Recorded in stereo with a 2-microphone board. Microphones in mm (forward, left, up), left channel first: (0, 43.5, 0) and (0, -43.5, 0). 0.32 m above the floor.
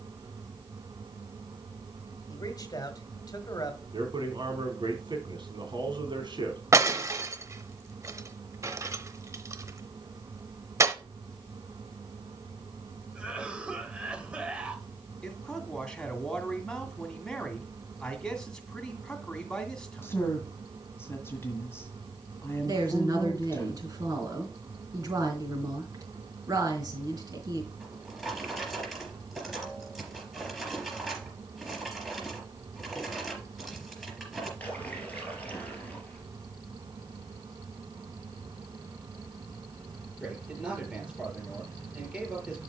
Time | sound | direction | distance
2.3 | a man speaking | 50° left (ahead or behind) | 1.5 m
3.9 | a man speaking | 65° right (ahead or behind) | 3 m
6.7 | breaking glass | 35° right (ahead or behind) | 0.8 m
13.2 | a cough | 15° right (ahead or behind) | 1.5 m
15.2 | a man speaking | 10° left (ahead or behind) | 2.0 m
20.0 | a woman speaking | 30° left (ahead or behind) | 1.9 m
22.7 | a woman speaking | 45° right (ahead or behind) | 3.5 m
27.8 | a drawer | centre (ahead or behind) | 4 m
34.6 | a splash | 15° left (ahead or behind) | 2.5 m
40.2 | a man speaking | 5° right (ahead or behind) | 6 m